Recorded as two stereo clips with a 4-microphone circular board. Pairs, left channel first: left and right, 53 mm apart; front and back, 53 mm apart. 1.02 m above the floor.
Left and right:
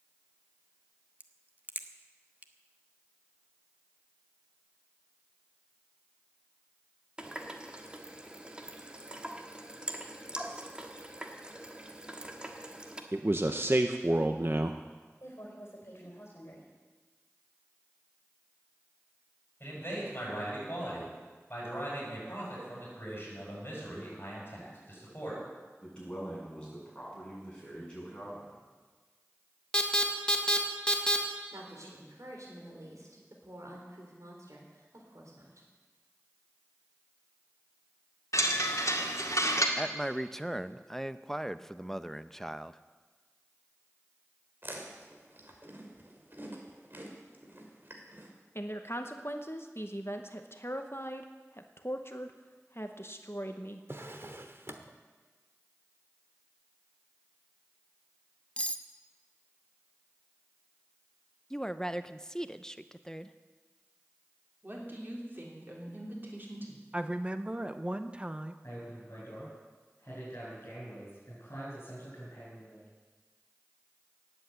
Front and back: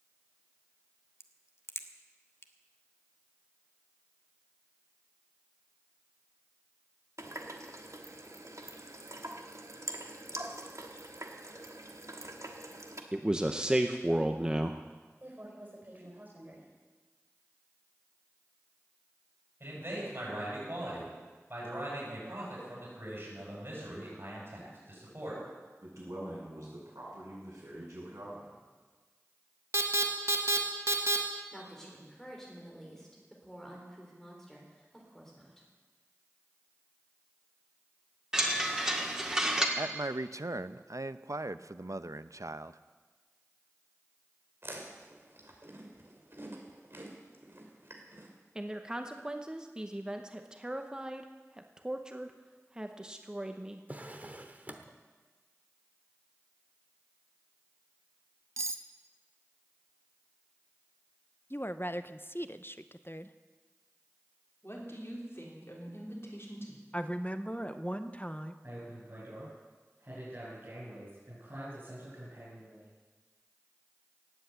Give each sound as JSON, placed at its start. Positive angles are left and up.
{"t": 1.2, "sound": "a crack", "azimuth_deg": -35, "distance_m": 1.0}
{"t": 7.2, "sound": "a running tap", "azimuth_deg": -160, "distance_m": 1.4}
{"t": 13.1, "sound": "a man speaking", "azimuth_deg": -110, "distance_m": 0.7}
{"t": 15.2, "sound": "a woman speaking", "azimuth_deg": 125, "distance_m": 4.5}
{"t": 19.6, "sound": "a man speaking", "azimuth_deg": 140, "distance_m": 8.5}
{"t": 25.8, "sound": "a man speaking", "azimuth_deg": 165, "distance_m": 8.0}
{"t": 29.7, "sound": "an alarm", "azimuth_deg": 165, "distance_m": 1.5}
{"t": 31.5, "sound": "a woman speaking", "azimuth_deg": -85, "distance_m": 3.5}
{"t": 38.3, "sound": "a chime", "azimuth_deg": 100, "distance_m": 1.7}
{"t": 39.8, "sound": "a man speaking", "azimuth_deg": 175, "distance_m": 0.5}
{"t": 44.6, "sound": "chewing", "azimuth_deg": -140, "distance_m": 2.5}
{"t": 48.5, "sound": "a woman speaking", "azimuth_deg": 110, "distance_m": 0.9}
{"t": 53.9, "sound": "a drawer", "azimuth_deg": -125, "distance_m": 1.1}
{"t": 58.6, "sound": "cutlery clinking", "azimuth_deg": 155, "distance_m": 0.7}
{"t": 61.5, "sound": "a woman speaking", "azimuth_deg": 15, "distance_m": 0.6}
{"t": 64.6, "sound": "a woman speaking", "azimuth_deg": -40, "distance_m": 3.5}
{"t": 66.9, "sound": "a woman speaking", "azimuth_deg": -40, "distance_m": 0.8}
{"t": 68.6, "sound": "a man speaking", "azimuth_deg": 130, "distance_m": 6.0}